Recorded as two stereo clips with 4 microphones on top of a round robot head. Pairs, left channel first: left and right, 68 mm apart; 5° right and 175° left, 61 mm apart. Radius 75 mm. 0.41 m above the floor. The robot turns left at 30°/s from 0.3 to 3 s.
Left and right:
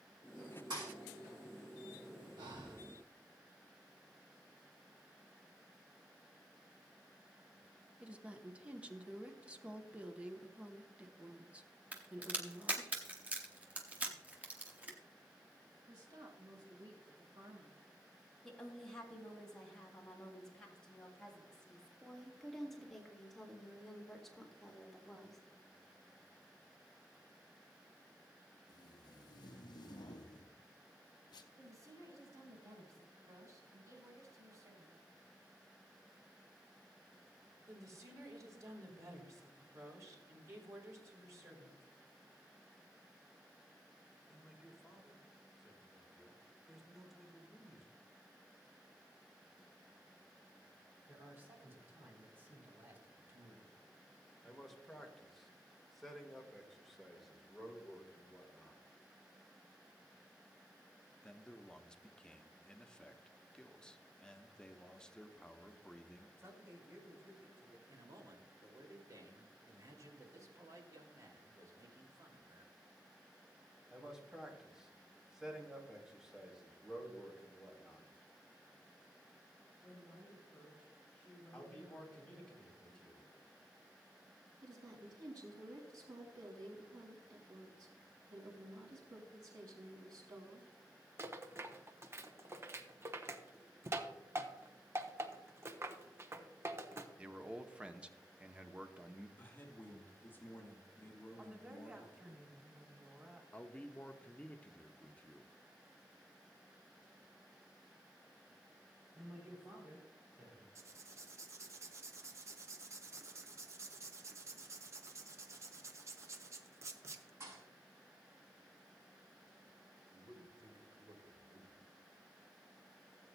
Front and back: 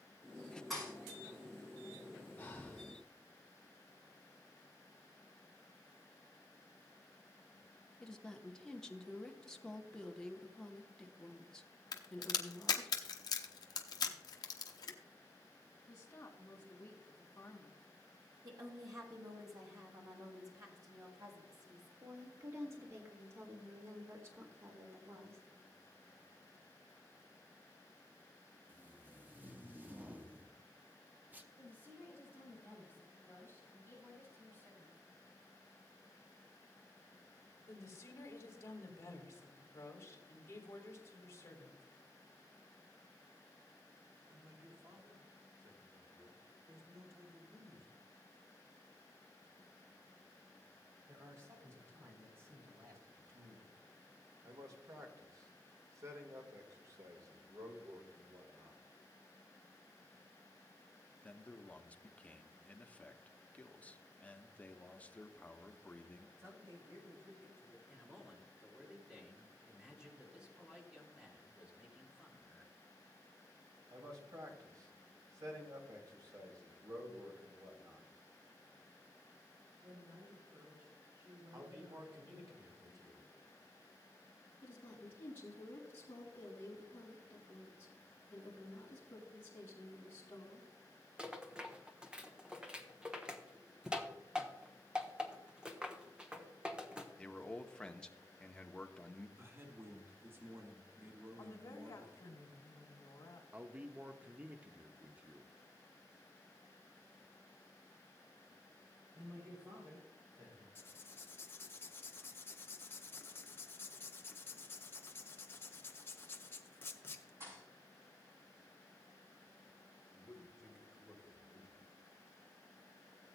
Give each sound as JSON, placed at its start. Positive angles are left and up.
{"t": 0.7, "sound": "a thud", "azimuth_deg": -95, "distance_m": 4.0}
{"t": 2.4, "sound": "breathing", "azimuth_deg": -65, "distance_m": 1.9}
{"t": 8.0, "sound": "a woman speaking", "azimuth_deg": -70, "distance_m": 1.0}
{"t": 11.9, "sound": "a crack", "azimuth_deg": -20, "distance_m": 1.0}
{"t": 15.9, "sound": "a woman speaking", "azimuth_deg": -60, "distance_m": 2.0}
{"t": 18.4, "sound": "a woman speaking", "azimuth_deg": 170, "distance_m": 3.0}
{"t": 22.0, "sound": "a woman speaking", "azimuth_deg": 175, "distance_m": 1.8}
{"t": 28.7, "sound": "tape being pulled", "azimuth_deg": 115, "distance_m": 0.8}
{"t": 31.6, "sound": "a woman speaking", "azimuth_deg": -130, "distance_m": 5.5}
{"t": 37.7, "sound": "a woman speaking", "azimuth_deg": -50, "distance_m": 3.5}
{"t": 44.3, "sound": "a man speaking", "azimuth_deg": -175, "distance_m": 3.0}
{"t": 51.1, "sound": "a man speaking", "azimuth_deg": -150, "distance_m": 3.5}
{"t": 54.4, "sound": "a man speaking", "azimuth_deg": 175, "distance_m": 1.8}
{"t": 61.2, "sound": "a man speaking", "azimuth_deg": 25, "distance_m": 0.9}
{"t": 66.4, "sound": "a man speaking", "azimuth_deg": -140, "distance_m": 5.0}
{"t": 67.9, "sound": "a man speaking", "azimuth_deg": -110, "distance_m": 2.0}
{"t": 73.9, "sound": "a man speaking", "azimuth_deg": -170, "distance_m": 3.0}
{"t": 79.8, "sound": "a woman speaking", "azimuth_deg": 160, "distance_m": 6.0}
{"t": 81.5, "sound": "a man speaking", "azimuth_deg": 165, "distance_m": 3.5}
{"t": 84.6, "sound": "a woman speaking", "azimuth_deg": -65, "distance_m": 4.0}
{"t": 91.2, "sound": "a rattle", "azimuth_deg": -115, "distance_m": 1.2}
{"t": 97.2, "sound": "a man speaking", "azimuth_deg": -55, "distance_m": 0.9}
{"t": 99.4, "sound": "a man speaking", "azimuth_deg": 140, "distance_m": 1.9}
{"t": 101.4, "sound": "a woman speaking", "azimuth_deg": -25, "distance_m": 2.5}
{"t": 103.5, "sound": "a man speaking", "azimuth_deg": 140, "distance_m": 0.8}
{"t": 109.2, "sound": "a man speaking", "azimuth_deg": -160, "distance_m": 3.0}
{"t": 110.8, "sound": "writing", "azimuth_deg": -50, "distance_m": 1.1}
{"t": 117.4, "sound": "a thud", "azimuth_deg": -135, "distance_m": 5.5}
{"t": 120.1, "sound": "a man speaking", "azimuth_deg": -95, "distance_m": 2.5}